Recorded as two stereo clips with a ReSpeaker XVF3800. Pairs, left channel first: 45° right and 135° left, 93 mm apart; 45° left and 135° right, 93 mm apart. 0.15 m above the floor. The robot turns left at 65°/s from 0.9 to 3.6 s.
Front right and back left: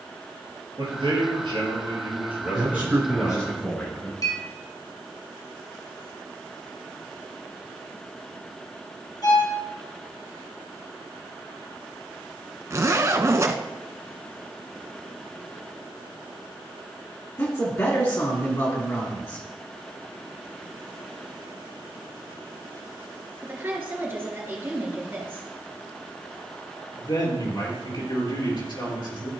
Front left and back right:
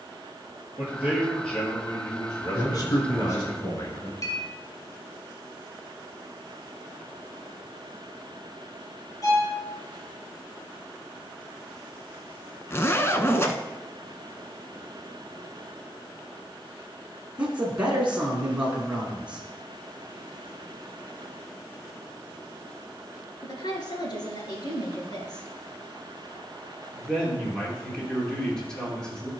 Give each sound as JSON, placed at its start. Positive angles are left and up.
{"t": 0.8, "sound": "a man speaking", "azimuth_deg": 160, "distance_m": 4.0}
{"t": 2.5, "sound": "a man speaking", "azimuth_deg": 80, "distance_m": 1.8}
{"t": 4.2, "sound": "a clink", "azimuth_deg": -5, "distance_m": 1.6}
{"t": 9.2, "sound": "a violin", "azimuth_deg": -5, "distance_m": 2.5}
{"t": 12.7, "sound": "a zipper", "azimuth_deg": 95, "distance_m": 0.6}
{"t": 17.4, "sound": "a man speaking", "azimuth_deg": -70, "distance_m": 1.3}
{"t": 23.4, "sound": "a woman speaking", "azimuth_deg": 75, "distance_m": 2.0}
{"t": 26.9, "sound": "a man speaking", "azimuth_deg": -35, "distance_m": 3.5}